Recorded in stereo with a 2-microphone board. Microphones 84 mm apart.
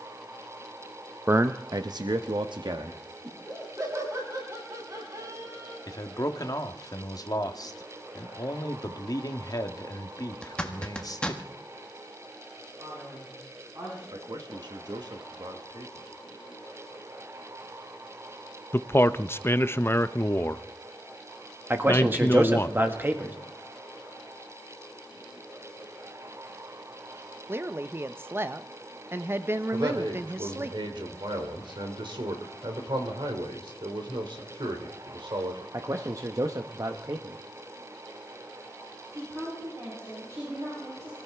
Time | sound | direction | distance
1.3 | a man speaking | 25° right (ahead or behind) | 0.5 m
3.2 | laughter | 45° right (ahead or behind) | 7 m
5.9 | a man speaking | 50° left (ahead or behind) | 1.3 m
10.4 | a zipper | 15° left (ahead or behind) | 1.3 m
12.8 | a man speaking | 40° right (ahead or behind) | 9 m
14.1 | a man speaking | 55° right (ahead or behind) | 1.3 m
18.7 | a man speaking | 30° left (ahead or behind) | 0.5 m
21.7 | a man speaking | 25° right (ahead or behind) | 1.7 m
27.5 | a woman speaking | 30° right (ahead or behind) | 0.6 m
29.7 | a man speaking | 70° right (ahead or behind) | 2.5 m
35.7 | a man speaking | 40° right (ahead or behind) | 0.8 m
39.1 | a woman speaking | 40° right (ahead or behind) | 7.5 m